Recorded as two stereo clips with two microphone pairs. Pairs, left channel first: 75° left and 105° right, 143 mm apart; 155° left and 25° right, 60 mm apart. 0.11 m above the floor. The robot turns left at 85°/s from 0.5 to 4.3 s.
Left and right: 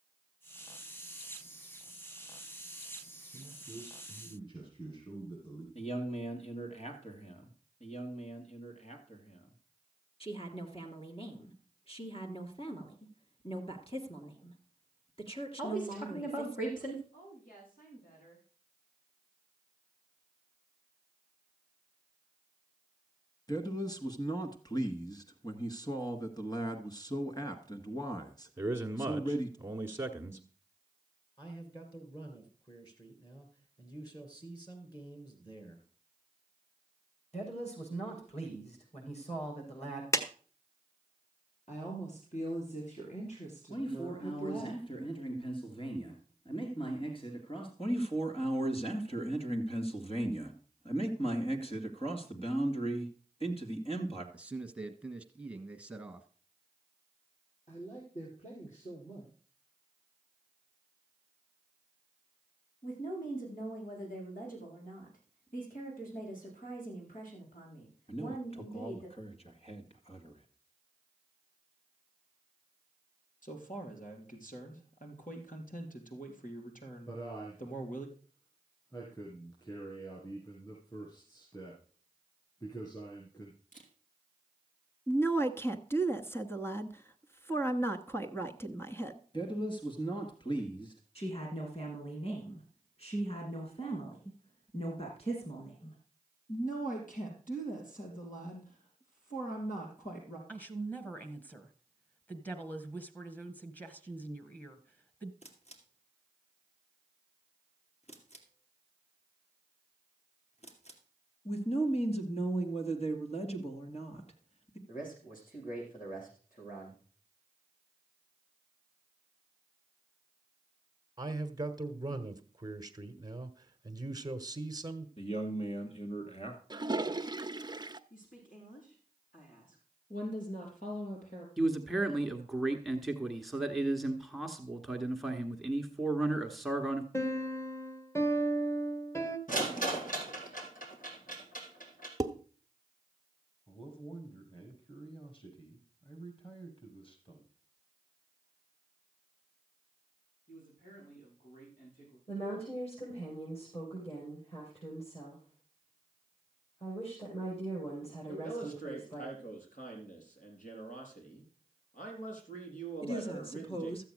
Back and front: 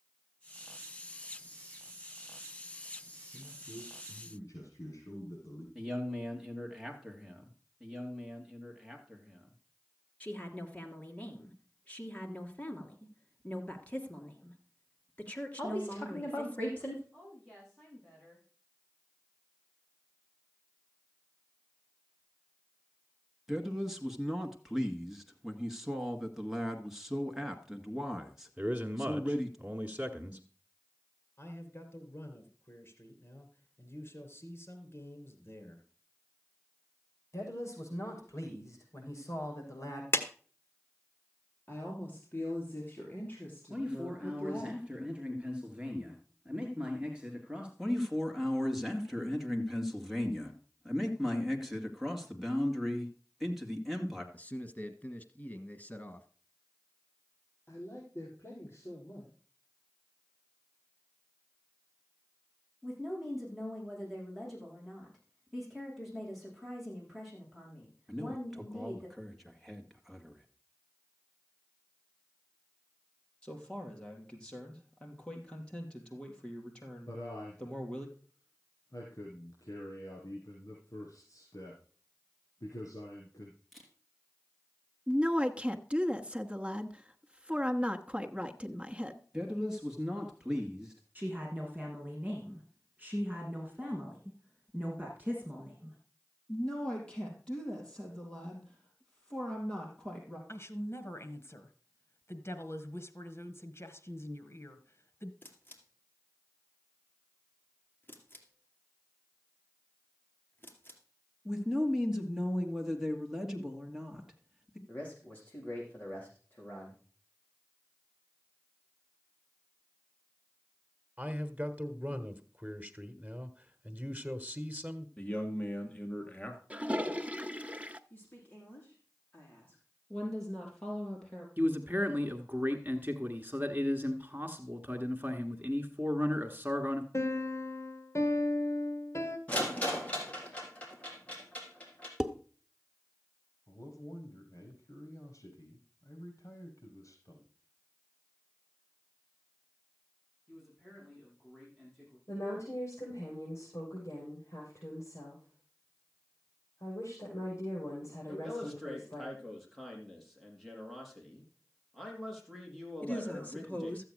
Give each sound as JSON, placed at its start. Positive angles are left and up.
{"t": 3.3, "sound": "a man speaking", "azimuth_deg": -150, "distance_m": 5.5}
{"t": 5.8, "sound": "a man speaking", "azimuth_deg": 50, "distance_m": 2.5}
{"t": 7.8, "sound": "a man speaking", "azimuth_deg": 50, "distance_m": 2.5}
{"t": 10.2, "sound": "a woman speaking", "azimuth_deg": 90, "distance_m": 2.5}
{"t": 15.6, "sound": "a woman speaking", "azimuth_deg": 90, "distance_m": 8.0}
{"t": 17.1, "sound": "a woman speaking", "azimuth_deg": 65, "distance_m": 9.0}
{"t": 23.5, "sound": "a man speaking", "azimuth_deg": 45, "distance_m": 1.2}
{"t": 28.6, "sound": "a man speaking", "azimuth_deg": -55, "distance_m": 1.1}
{"t": 31.4, "sound": "a man speaking", "azimuth_deg": 120, "distance_m": 2.5}
{"t": 37.3, "sound": "a man speaking", "azimuth_deg": 115, "distance_m": 6.5}
{"t": 40.1, "sound": "a clap", "azimuth_deg": 135, "distance_m": 1.2}
{"t": 41.7, "sound": "a woman speaking", "azimuth_deg": 95, "distance_m": 3.0}
{"t": 43.7, "sound": "a man speaking", "azimuth_deg": 40, "distance_m": 2.0}
{"t": 47.8, "sound": "a man speaking", "azimuth_deg": 55, "distance_m": 2.5}
{"t": 54.3, "sound": "a man speaking", "azimuth_deg": 180, "distance_m": 1.3}
{"t": 57.7, "sound": "a man speaking", "azimuth_deg": 100, "distance_m": 4.0}
{"t": 62.8, "sound": "a woman speaking", "azimuth_deg": 60, "distance_m": 8.5}
{"t": 68.1, "sound": "a man speaking", "azimuth_deg": 60, "distance_m": 2.0}
{"t": 73.4, "sound": "a man speaking", "azimuth_deg": 80, "distance_m": 3.0}
{"t": 77.1, "sound": "a man speaking", "azimuth_deg": 135, "distance_m": 4.5}
{"t": 83.7, "sound": "a camera shutter", "azimuth_deg": 60, "distance_m": 3.0}
{"t": 85.1, "sound": "a woman speaking", "azimuth_deg": 20, "distance_m": 1.1}
{"t": 89.3, "sound": "a man speaking", "azimuth_deg": 40, "distance_m": 1.6}
{"t": 91.2, "sound": "a woman speaking", "azimuth_deg": 30, "distance_m": 5.0}
{"t": 96.5, "sound": "a woman speaking", "azimuth_deg": 75, "distance_m": 3.0}
{"t": 100.5, "sound": "a woman speaking", "azimuth_deg": 145, "distance_m": 1.6}
{"t": 105.4, "sound": "a camera shutter", "azimuth_deg": 105, "distance_m": 2.5}
{"t": 111.5, "sound": "a woman speaking", "azimuth_deg": 50, "distance_m": 2.5}
{"t": 114.9, "sound": "a man speaking", "azimuth_deg": 85, "distance_m": 7.5}
{"t": 121.2, "sound": "a man speaking", "azimuth_deg": -65, "distance_m": 1.2}
{"t": 125.2, "sound": "a man speaking", "azimuth_deg": 85, "distance_m": 2.0}
{"t": 126.7, "sound": "a toilet flushing", "azimuth_deg": -80, "distance_m": 0.6}
{"t": 128.1, "sound": "a woman speaking", "azimuth_deg": 90, "distance_m": 8.0}
{"t": 130.1, "sound": "a woman speaking", "azimuth_deg": 70, "distance_m": 4.0}
{"t": 131.6, "sound": "a man speaking", "azimuth_deg": -20, "distance_m": 1.2}
{"t": 137.1, "sound": "a piano", "azimuth_deg": 140, "distance_m": 1.2}
{"t": 139.5, "sound": "a rattle", "azimuth_deg": 85, "distance_m": 3.5}
{"t": 142.2, "sound": "dishes clattering", "azimuth_deg": -90, "distance_m": 0.9}
{"t": 143.7, "sound": "a man speaking", "azimuth_deg": 125, "distance_m": 4.0}
{"t": 150.5, "sound": "a man speaking", "azimuth_deg": 60, "distance_m": 8.5}
{"t": 152.3, "sound": "a woman speaking", "azimuth_deg": 115, "distance_m": 5.5}
{"t": 158.3, "sound": "a man speaking", "azimuth_deg": 60, "distance_m": 4.5}
{"t": 163.0, "sound": "a woman speaking", "azimuth_deg": 95, "distance_m": 2.0}